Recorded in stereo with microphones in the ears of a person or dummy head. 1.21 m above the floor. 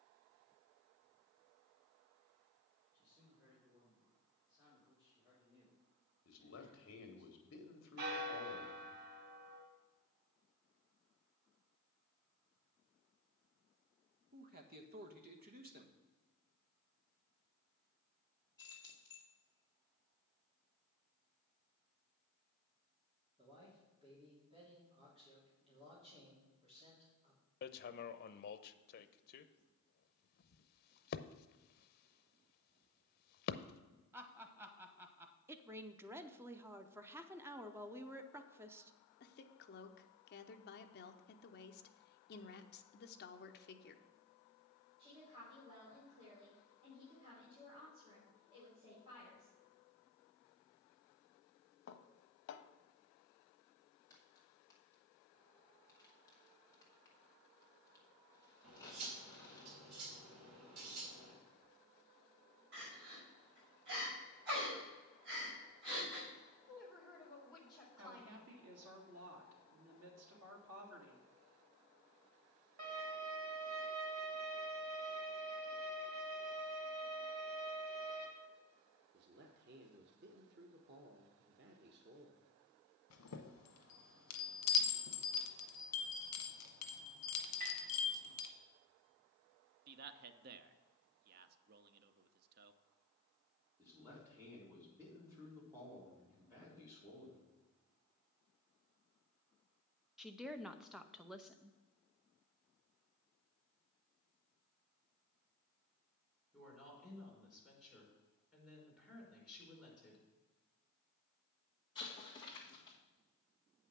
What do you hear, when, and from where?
2.9 s a man speaking: 25° right (ahead or behind), 5 m
6.2 s a man speaking: 55° left (ahead or behind), 1.8 m
8.0 s a bell: 45° right (ahead or behind), 2.5 m
14.3 s a man speaking: 55° right (ahead or behind), 1.1 m
18.6 s keys jangling: 10° left (ahead or behind), 2.5 m
23.4 s a man speaking: 40° right (ahead or behind), 3 m
27.6 s hammering: 55° left (ahead or behind), 0.6 m
34.1 s laughter: 5° right (ahead or behind), 0.9 m
35.5 s a woman speaking: 10° right (ahead or behind), 0.5 m
39.2 s a woman speaking: 40° left (ahead or behind), 0.7 m
45.0 s a woman speaking: 35° right (ahead or behind), 3.5 m
51.9 s dishes clattering: 75° left (ahead or behind), 0.8 m
54.1 s a crack: 10° left (ahead or behind), 1.3 m
58.6 s cutlery clinking: 80° right, 2.5 m
62.7 s crying: 70° right (ahead or behind), 5 m
66.7 s a woman speaking: 10° right (ahead or behind), 3 m
68.0 s a woman speaking: 75° right (ahead or behind), 3 m
72.8 s a violin: 50° right (ahead or behind), 2 m
79.1 s a man speaking: 45° right (ahead or behind), 1.0 m
83.1 s a chime: 75° left (ahead or behind), 1.2 m
87.6 s tapping: 55° right (ahead or behind), 4.5 m
89.9 s a man speaking: 45° right (ahead or behind), 0.5 m
93.8 s a man speaking: 25° right (ahead or behind), 4 m
100.2 s a woman speaking: 15° right (ahead or behind), 0.6 m
106.5 s a woman speaking: 15° right (ahead or behind), 5 m
112.0 s an explosion: 15° left (ahead or behind), 1.7 m